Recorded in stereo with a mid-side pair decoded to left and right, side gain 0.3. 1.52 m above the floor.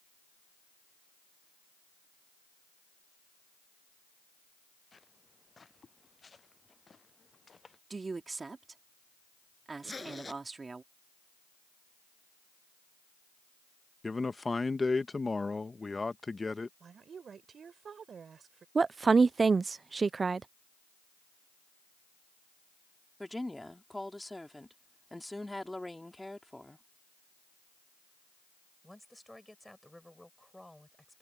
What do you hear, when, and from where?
4.9 s footsteps: 45° left
7.9 s a woman speaking: 40° right
9.8 s a zipper: 30° left
14.0 s a man speaking: 30° left
16.8 s a woman speaking: 65° right
18.8 s a woman speaking: 45° right
23.2 s a woman speaking: 10° left
28.8 s a woman speaking: 5° left